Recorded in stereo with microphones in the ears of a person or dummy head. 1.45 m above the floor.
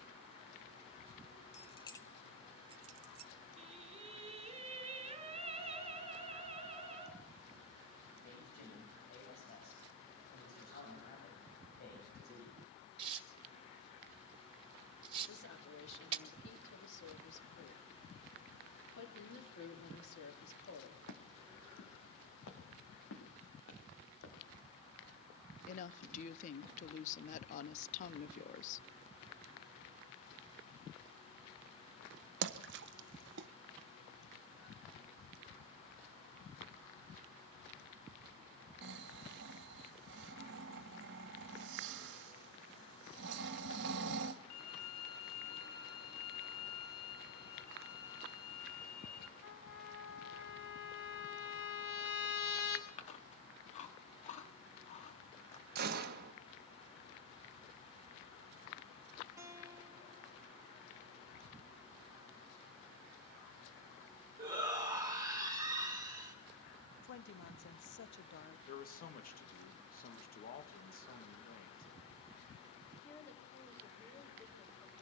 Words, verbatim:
This operation means heat till the syrup is cool. Put in the fruit when the syrup is cold. Enough, do you think, to loosen that honest tongue of yours? Twenty months and such a dart. There was so much to do, so much to alter in so many ways. Here the crew is really different from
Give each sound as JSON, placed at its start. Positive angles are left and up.
{"t": 1.5, "sound": "keys jangling", "side_deg": 30, "distance_m": 0.8}
{"t": 3.6, "sound": "singing", "side_deg": -40, "distance_m": 3.0}
{"t": 8.2, "sound": "a man speaking", "side_deg": 50, "distance_m": 7.0}
{"t": 13.0, "sound": "tearing paper", "side_deg": -30, "distance_m": 2.0}
{"t": 15.3, "sound": "a woman speaking", "side_deg": 70, "distance_m": 3.5}
{"t": 21.1, "sound": "footsteps", "side_deg": 60, "distance_m": 3.0}
{"t": 25.7, "sound": "a woman speaking", "side_deg": 45, "distance_m": 0.6}
{"t": 32.4, "sound": "a splash", "side_deg": -65, "distance_m": 0.8}
{"t": 38.8, "sound": "snoring", "side_deg": -65, "distance_m": 1.2}
{"t": 44.5, "sound": "a violin", "side_deg": 55, "distance_m": 3.0}
{"t": 49.4, "sound": "a trumpet", "side_deg": 80, "distance_m": 6.0}
{"t": 52.9, "sound": "chewing", "side_deg": 35, "distance_m": 1.5}
{"t": 55.8, "sound": "a gunshot", "side_deg": -60, "distance_m": 1.2}
{"t": 59.4, "sound": "a guitar", "side_deg": -20, "distance_m": 1.7}
{"t": 64.4, "sound": "a shout", "side_deg": -25, "distance_m": 3.5}
{"t": 67.0, "sound": "a woman speaking", "side_deg": 60, "distance_m": 0.7}
{"t": 68.7, "sound": "a man speaking", "side_deg": 45, "distance_m": 1.6}
{"t": 73.0, "sound": "a woman speaking", "side_deg": 15, "distance_m": 3.5}